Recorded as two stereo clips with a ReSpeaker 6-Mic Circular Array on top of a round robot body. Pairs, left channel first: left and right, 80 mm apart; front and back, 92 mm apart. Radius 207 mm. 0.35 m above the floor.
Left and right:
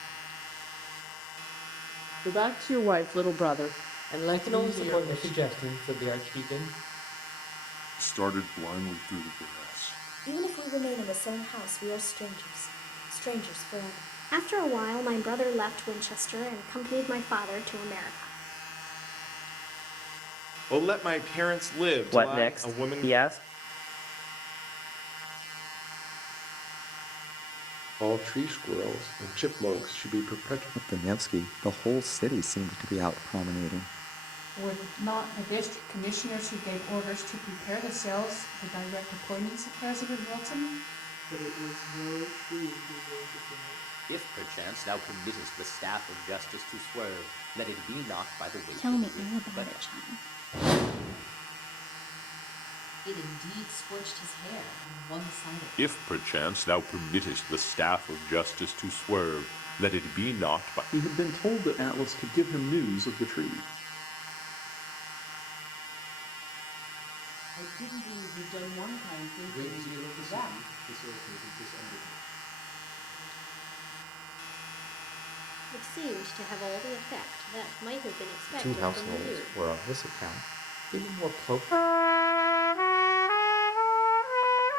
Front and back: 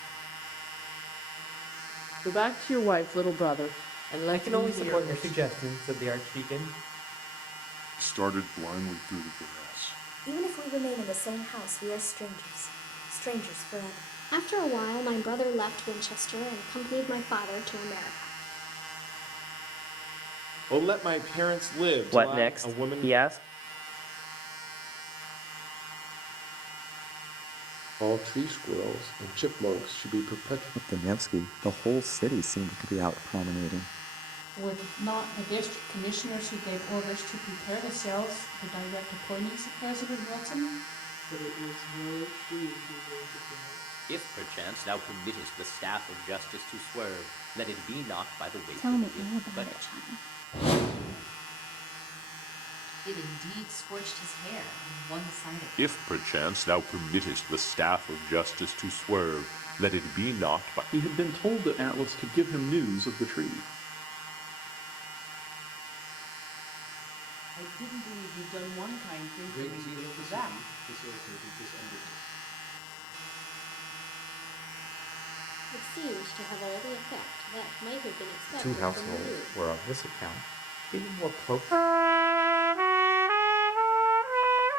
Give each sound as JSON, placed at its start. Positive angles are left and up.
{"t": 2.2, "sound": "a woman speaking", "azimuth_deg": -85, "distance_m": 1.5}
{"t": 4.3, "sound": "a man speaking", "azimuth_deg": 115, "distance_m": 2.0}
{"t": 8.0, "sound": "a man speaking", "azimuth_deg": 125, "distance_m": 1.4}
{"t": 10.3, "sound": "a woman speaking", "azimuth_deg": 60, "distance_m": 2.5}
{"t": 14.3, "sound": "a woman speaking", "azimuth_deg": -30, "distance_m": 2.5}
{"t": 20.7, "sound": "a man speaking", "azimuth_deg": 180, "distance_m": 1.8}
{"t": 22.1, "sound": "a man speaking", "azimuth_deg": 135, "distance_m": 0.9}
{"t": 28.0, "sound": "a man speaking", "azimuth_deg": -165, "distance_m": 1.9}
{"t": 30.8, "sound": "a man speaking", "azimuth_deg": -175, "distance_m": 0.9}
{"t": 34.6, "sound": "a woman speaking", "azimuth_deg": 40, "distance_m": 4.0}
{"t": 41.3, "sound": "a woman speaking", "azimuth_deg": -30, "distance_m": 5.5}
{"t": 44.1, "sound": "a man speaking", "azimuth_deg": -125, "distance_m": 1.9}
{"t": 48.8, "sound": "a woman speaking", "azimuth_deg": -165, "distance_m": 1.3}
{"t": 50.5, "sound": "a whoosh", "azimuth_deg": -10, "distance_m": 5.0}
{"t": 53.0, "sound": "a woman speaking", "azimuth_deg": 80, "distance_m": 4.0}
{"t": 55.8, "sound": "a man speaking", "azimuth_deg": 135, "distance_m": 1.0}
{"t": 60.9, "sound": "a man speaking", "azimuth_deg": 115, "distance_m": 1.5}
{"t": 67.6, "sound": "a woman speaking", "azimuth_deg": 105, "distance_m": 4.5}
{"t": 69.5, "sound": "a man speaking", "azimuth_deg": -50, "distance_m": 6.5}
{"t": 75.7, "sound": "a woman speaking", "azimuth_deg": 10, "distance_m": 2.5}
{"t": 78.5, "sound": "a man speaking", "azimuth_deg": -60, "distance_m": 2.0}
{"t": 81.7, "sound": "a trumpet", "azimuth_deg": 125, "distance_m": 0.9}